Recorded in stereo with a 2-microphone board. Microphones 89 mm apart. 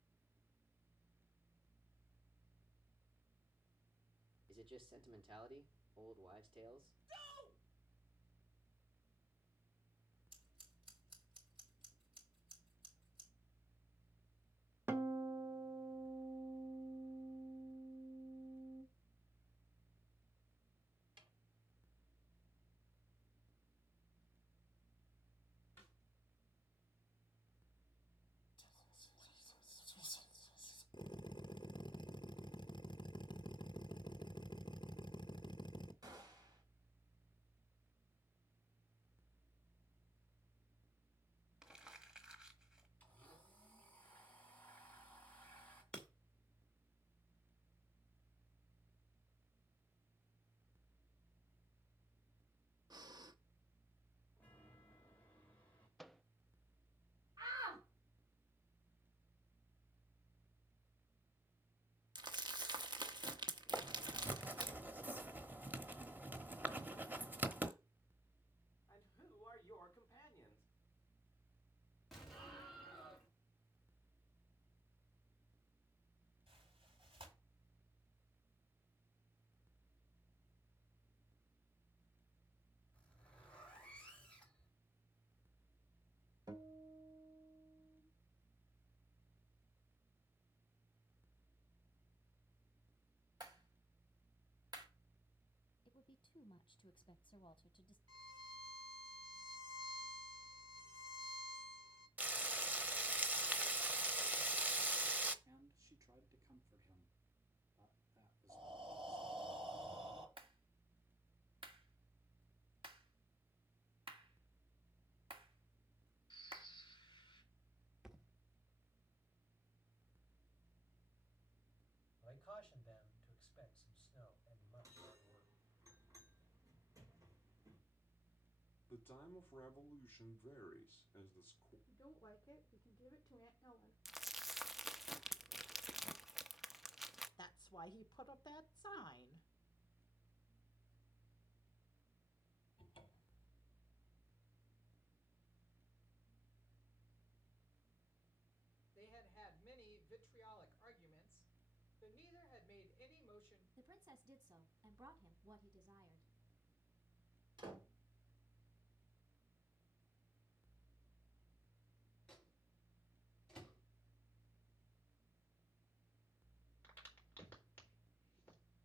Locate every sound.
4.5 s a man speaking: 85° right, 3.5 m
7.1 s a shout: 85° right, 4 m
10.3 s scissors: 80° right, 4 m
14.9 s a guitar: 25° right (ahead or behind), 1.0 m
21.2 s a snare drum: 65° right (ahead or behind), 1.7 m
25.8 s a snare drum: 25° left (ahead or behind), 4 m
28.6 s whispering: 60° left (ahead or behind), 1.8 m
30.9 s a drill: 60° left (ahead or behind), 0.7 m
36.0 s a gunshot: 50° right (ahead or behind), 2.5 m
41.6 s crumpling: 10° right (ahead or behind), 1.5 m
43.0 s a blender: 20° left (ahead or behind), 3 m
45.9 s breaking glass: 10° left (ahead or behind), 2 m
52.9 s breathing: 50° right (ahead or behind), 0.7 m
54.4 s a chime: 20° left (ahead or behind), 3 m
56.0 s a microwave: centre (ahead or behind), 0.5 m
57.4 s a shout: 50° right (ahead or behind), 2 m
62.1 s crumpling: 55° right (ahead or behind), 1.1 m
63.7 s writing: 20° right (ahead or behind), 1.1 m
68.9 s a man speaking: 25° left (ahead or behind), 4.5 m
72.1 s an explosion: centre (ahead or behind), 3 m
76.5 s tearing paper: 75° right (ahead or behind), 4.5 m
82.9 s a zipper: 15° left (ahead or behind), 5 m
86.5 s a guitar: 50° right (ahead or behind), 2.5 m
93.4 s a clap: 50° right (ahead or behind), 3.5 m
95.8 s a woman speaking: 80° left, 0.7 m
98.1 s a violin: 60° right (ahead or behind), 1.6 m
102.2 s frying: 20° right (ahead or behind), 0.7 m
105.5 s a man speaking: 45° right (ahead or behind), 3 m
108.5 s breathing: 75° right (ahead or behind), 4 m
110.4 s a clap: 75° right (ahead or behind), 1.5 m
116.3 s a bird: 60° left (ahead or behind), 2.5 m
118.0 s a thud: 5° right (ahead or behind), 1.2 m
122.2 s a man speaking: 10° left (ahead or behind), 5 m
124.6 s a bell: 40° right (ahead or behind), 3 m
128.9 s a man speaking: 25° left (ahead or behind), 3 m
131.9 s a woman speaking: 40° left (ahead or behind), 1.4 m
134.1 s crumpling: 5° right (ahead or behind), 0.6 m
137.4 s a woman speaking: 50° left (ahead or behind), 1.0 m
142.8 s a cupboard door: 75° left (ahead or behind), 1.1 m
148.9 s a woman speaking: 30° left (ahead or behind), 4 m
153.8 s a woman speaking: 50° right (ahead or behind), 2.5 m
157.6 s a door slam: 60° right (ahead or behind), 3 m
162.3 s a microwave: 10° left (ahead or behind), 3 m
166.8 s a crack: 25° left (ahead or behind), 4 m